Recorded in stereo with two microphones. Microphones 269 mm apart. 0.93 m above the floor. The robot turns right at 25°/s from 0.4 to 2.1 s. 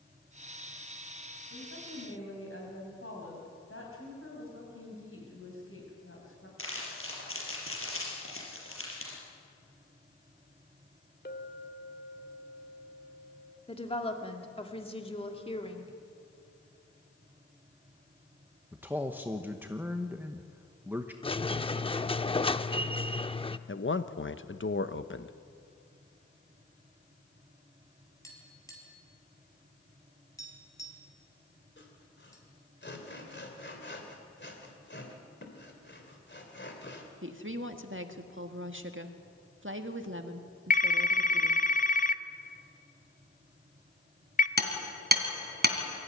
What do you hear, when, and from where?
1.5 s a woman speaking: 65° left (ahead or behind), 7 m; by 6.5 s 55° left (ahead or behind), 7 m
6.6 s crumpling: 50° left (ahead or behind), 5.5 m
11.2 s a clink: 40° left (ahead or behind), 1.9 m
13.7 s a woman speaking: 20° left (ahead or behind), 2 m
18.7 s a man speaking: 5° right (ahead or behind), 1.0 m
21.2 s a squeak: 20° left (ahead or behind), 0.5 m
23.7 s a man speaking: 45° left (ahead or behind), 0.9 m
28.2 s tapping: 10° left (ahead or behind), 3.5 m
31.8 s sawing: 45° left (ahead or behind), 3 m
37.2 s a woman speaking: 50° right (ahead or behind), 1.6 m
40.7 s a phone ringing: 30° left (ahead or behind), 0.6 m
44.6 s hammering: 35° right (ahead or behind), 2.5 m